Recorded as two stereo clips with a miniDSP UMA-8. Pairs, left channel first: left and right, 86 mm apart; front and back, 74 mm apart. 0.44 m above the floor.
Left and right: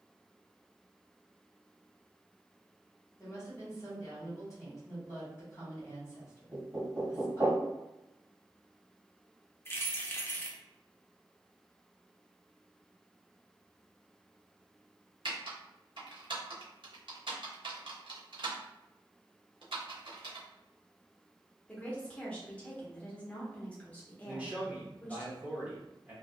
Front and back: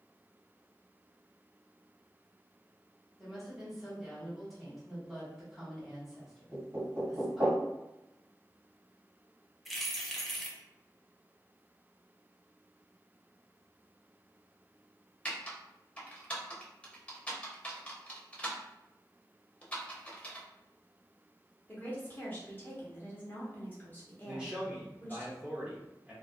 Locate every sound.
3.2 s a woman speaking: 95° left, 1.3 m
6.5 s knocking: 140° right, 1.7 m
9.7 s keys jangling: 90° left, 0.5 m
15.2 s typing on a keyboard: 75° right, 0.6 m
21.7 s a woman speaking: 30° left, 0.9 m
24.2 s a man speaking: 125° right, 1.0 m